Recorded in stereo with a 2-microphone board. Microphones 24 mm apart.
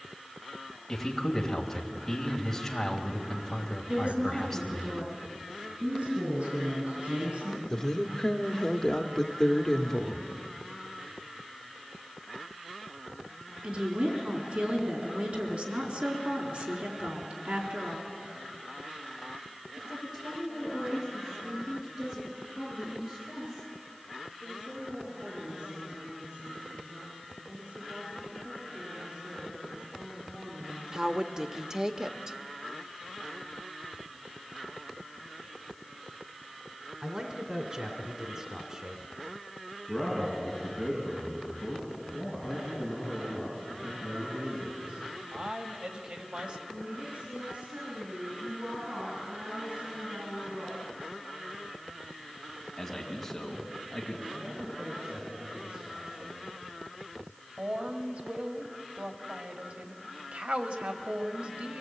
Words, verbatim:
If he could have helped it, he and his child would have been farther It was apart, not perhaps, than just they are. joy. These boys were like dancing. The little colonel held out the third envelope. And he went home feeling that the winter was not so hard as he had thought, after all. It's like a tiny little oasis in a huge desert of poverty and stress. It was very lighthearted as everybody listened to him talk, as if he wasn't the first man to say that the final formula was How would Dickie take it? I liked it about Jeff that he didn't stop shaking. Bravo, this is great for him. Yeah, thank you and all that lot. That's how we do this. I'm educated myself. When he gets the next centimeter, you walk off and I will turn down the rope. As I do so, I could... I liked it about Jeff that he didn't stop shaking. Horns, Will? Brock fired at him. Cows have horns, dear.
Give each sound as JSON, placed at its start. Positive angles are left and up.
{"t": 0.9, "sound": "a man speaking", "side_deg": 10, "distance_m": 3.0}
{"t": 3.9, "sound": "a woman speaking", "side_deg": -70, "distance_m": 5.0}
{"t": 5.8, "sound": "a woman speaking", "side_deg": -75, "distance_m": 7.5}
{"t": 7.7, "sound": "a woman speaking", "side_deg": 15, "distance_m": 1.2}
{"t": 13.6, "sound": "a woman speaking", "side_deg": -75, "distance_m": 4.0}
{"t": 19.8, "sound": "a woman speaking", "side_deg": -35, "distance_m": 9.0}
{"t": 24.4, "sound": "a woman speaking", "side_deg": -80, "distance_m": 7.5}
{"t": 30.9, "sound": "a woman speaking", "side_deg": -35, "distance_m": 0.9}
{"t": 37.0, "sound": "a man speaking", "side_deg": -30, "distance_m": 1.3}
{"t": 39.9, "sound": "a man speaking", "side_deg": -25, "distance_m": 5.5}
{"t": 42.4, "sound": "a man speaking", "side_deg": -45, "distance_m": 7.0}
{"t": 45.3, "sound": "a man speaking", "side_deg": -55, "distance_m": 2.0}
{"t": 46.7, "sound": "a woman speaking", "side_deg": -75, "distance_m": 5.0}
{"t": 52.8, "sound": "a man speaking", "side_deg": 5, "distance_m": 3.5}
{"t": 54.3, "sound": "a man speaking", "side_deg": -55, "distance_m": 7.0}
{"t": 57.6, "sound": "a woman speaking", "side_deg": -65, "distance_m": 1.9}